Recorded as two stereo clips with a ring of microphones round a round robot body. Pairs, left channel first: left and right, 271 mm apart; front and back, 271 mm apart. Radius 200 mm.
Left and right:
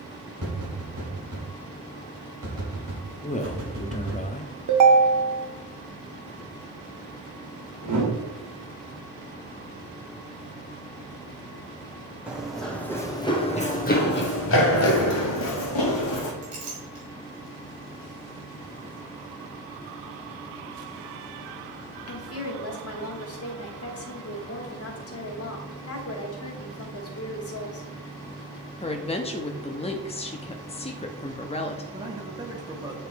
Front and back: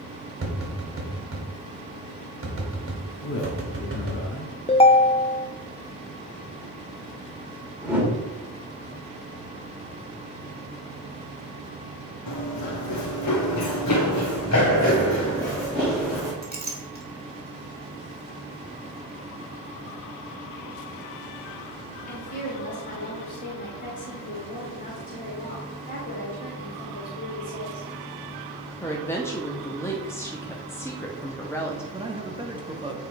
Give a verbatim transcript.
Well, we turn right. Her adventure with the lynx she kept secret from her relatives. But I have a better book.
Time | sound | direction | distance
0.4 | tapping | 140° right | 2.5 m
3.2 | a man speaking | 30° left | 1.0 m
4.7 | a ringtone | 70° right | 0.6 m
7.8 | a whoosh | 95° right | 2.5 m
12.3 | running footsteps | 5° right | 1.4 m
16.4 | a clink | 125° right | 2 m
22.1 | a woman speaking | 65° left | 1.8 m
28.8 | a woman speaking | 65° left | 0.6 m
31.9 | a man speaking | 140° right | 1.0 m